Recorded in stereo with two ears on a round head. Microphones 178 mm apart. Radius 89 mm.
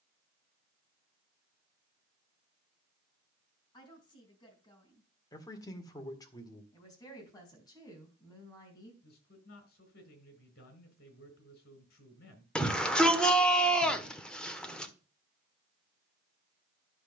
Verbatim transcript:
Everything for which we l- It was very pleasant too. Moonlight Eve. This could not so fittingly be done if they were to assume true men. Two more!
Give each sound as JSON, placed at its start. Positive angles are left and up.
{"t": 3.7, "sound": "a woman speaking", "side_deg": 25, "distance_m": 4.0}
{"t": 5.3, "sound": "a man speaking", "side_deg": 20, "distance_m": 1.7}
{"t": 6.7, "sound": "a woman speaking", "side_deg": 20, "distance_m": 4.5}
{"t": 9.0, "sound": "a man speaking", "side_deg": 50, "distance_m": 4.5}
{"t": 12.6, "sound": "a shout", "side_deg": 5, "distance_m": 1.2}